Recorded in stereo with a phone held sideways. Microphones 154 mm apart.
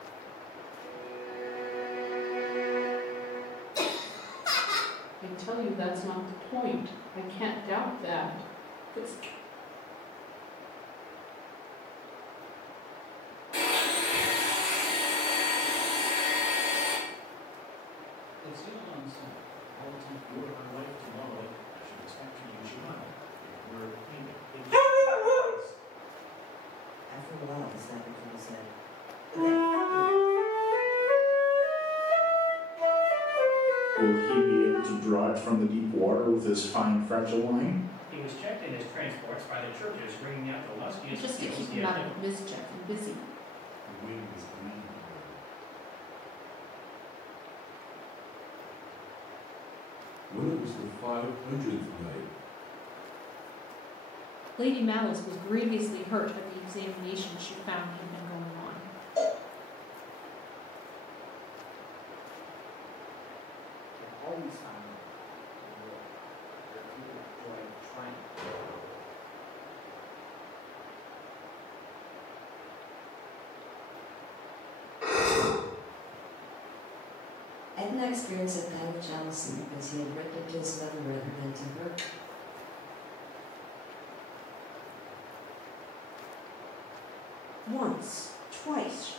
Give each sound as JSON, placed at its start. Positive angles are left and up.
{"t": 0.8, "sound": "a violin", "side_deg": -80, "distance_m": 0.6}
{"t": 3.8, "sound": "laughter", "side_deg": 25, "distance_m": 0.5}
{"t": 5.2, "sound": "a woman speaking", "side_deg": 30, "distance_m": 0.8}
{"t": 9.2, "sound": "a finger snap", "side_deg": -45, "distance_m": 1.6}
{"t": 13.5, "sound": "a blender", "side_deg": -50, "distance_m": 1.4}
{"t": 18.4, "sound": "a man speaking", "side_deg": -35, "distance_m": 1.6}
{"t": 20.3, "sound": "a man speaking", "side_deg": 30, "distance_m": 0.9}
{"t": 24.7, "sound": "a dog barking", "side_deg": -25, "distance_m": 1.2}
{"t": 27.1, "sound": "a man speaking", "side_deg": -45, "distance_m": 1.5}
{"t": 29.4, "sound": "a flute", "side_deg": -40, "distance_m": 1.1}
{"t": 34.0, "sound": "a man speaking", "side_deg": -30, "distance_m": 1.1}
{"t": 38.1, "sound": "a man speaking", "side_deg": -40, "distance_m": 1.7}
{"t": 41.1, "sound": "a woman speaking", "side_deg": -30, "distance_m": 0.5}
{"t": 43.9, "sound": "a man speaking", "side_deg": -25, "distance_m": 0.8}
{"t": 50.3, "sound": "a man speaking", "side_deg": -50, "distance_m": 1.9}
{"t": 54.6, "sound": "a woman speaking", "side_deg": 30, "distance_m": 0.5}
{"t": 59.2, "sound": "a cowbell", "side_deg": 20, "distance_m": 1.0}
{"t": 64.0, "sound": "a man speaking", "side_deg": 30, "distance_m": 0.8}
{"t": 68.4, "sound": "an explosion", "side_deg": -5, "distance_m": 0.6}
{"t": 75.0, "sound": "breathing", "side_deg": -10, "distance_m": 1.1}
{"t": 77.8, "sound": "a woman speaking", "side_deg": -50, "distance_m": 1.9}
{"t": 82.0, "sound": "tapping", "side_deg": -40, "distance_m": 0.6}
{"t": 87.7, "sound": "a woman speaking", "side_deg": 30, "distance_m": 0.6}